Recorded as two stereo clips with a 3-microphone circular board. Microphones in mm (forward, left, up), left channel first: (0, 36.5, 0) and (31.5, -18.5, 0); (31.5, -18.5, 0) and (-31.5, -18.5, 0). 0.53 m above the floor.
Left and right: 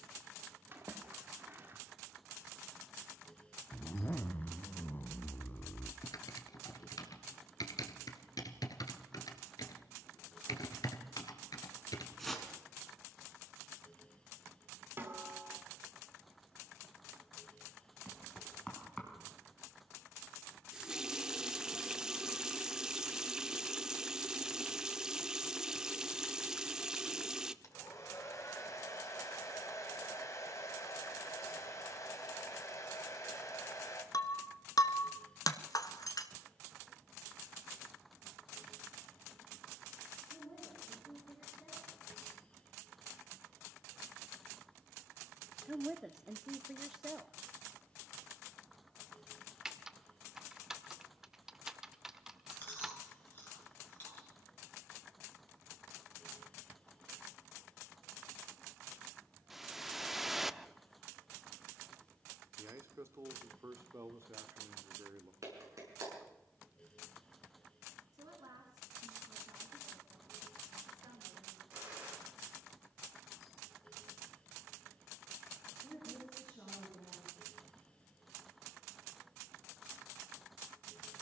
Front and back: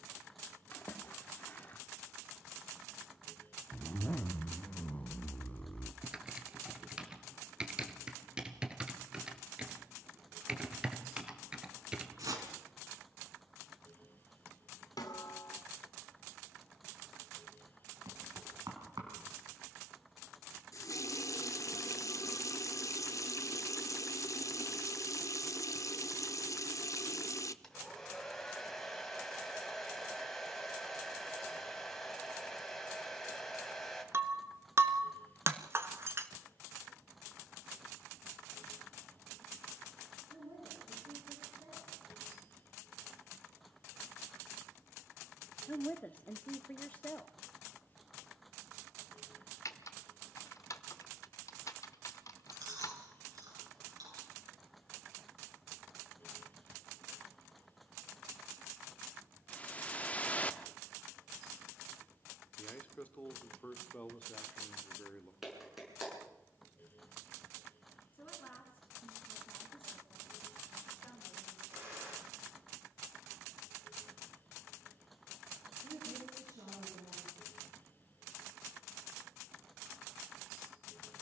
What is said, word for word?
Come with us and see for yourself. The ice crystals that first fell this afternoon were very low. So at last,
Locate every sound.
0.7 s a splash: 40° right, 1.5 m
3.7 s a zipper: 65° left, 0.7 m
6.0 s typing on a keyboard: 105° left, 1.5 m
12.2 s a whoosh: 155° right, 2 m
15.0 s a snare drum: 5° right, 2.5 m
18.1 s knocking: 165° right, 4 m
20.7 s a running tap: 15° left, 0.6 m
27.6 s a hair dryer: 80° left, 2.5 m
34.1 s breaking glass: 130° left, 1.1 m
40.3 s a woman speaking: 170° right, 5.5 m
45.6 s a woman speaking: 15° left, 0.7 m
49.6 s typing on a keyboard: 20° left, 1.0 m
52.5 s chewing: straight behind, 9 m
59.5 s a whoosh: 20° left, 0.6 m
62.6 s a man speaking: 60° right, 1.3 m
65.4 s a clap: 95° right, 6 m
68.1 s a woman speaking: 65° right, 5.5 m
71.7 s a gunshot: 130° right, 9.5 m
75.8 s a woman speaking: 175° right, 8.5 m